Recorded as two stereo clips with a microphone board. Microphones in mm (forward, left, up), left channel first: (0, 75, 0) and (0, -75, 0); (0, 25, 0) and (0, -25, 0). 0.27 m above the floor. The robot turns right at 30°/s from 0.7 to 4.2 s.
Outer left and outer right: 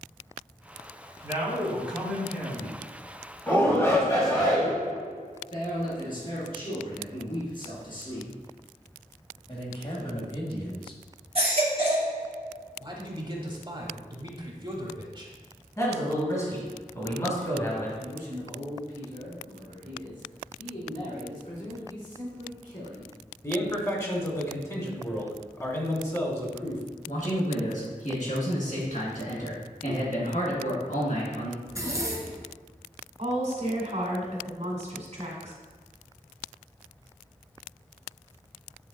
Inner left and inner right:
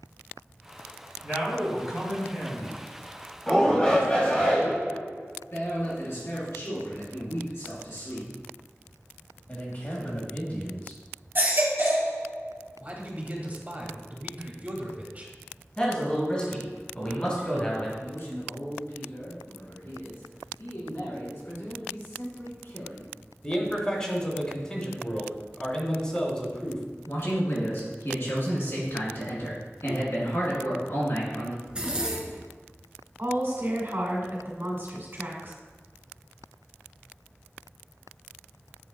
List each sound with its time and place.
1.2 s a man speaking: 25° right, 2.0 m; by 2.8 s 20° left, 2.0 m
3.5 s a shout: 10° left (ahead or behind), 2 m; by 4.7 s 25° left (ahead or behind), 2 m
5.5 s a man speaking: 65° left (ahead or behind), 3 m
9.5 s a man speaking: 35° left (ahead or behind), 1.5 m
11.3 s a baby crying: 40° right (ahead or behind), 2 m
12.8 s a man speaking: 35° right (ahead or behind), 1.1 m
15.8 s a man speaking: 25° left (ahead or behind), 1.9 m
18.0 s a man speaking: 60° left (ahead or behind), 3 m
23.4 s a man speaking: 20° left (ahead or behind), 1.0 m
27.1 s a man speaking: 60° left (ahead or behind), 2.5 m
31.6 s a zipper: 20° right (ahead or behind), 1.1 m
33.2 s a woman speaking: 50° right (ahead or behind), 2 m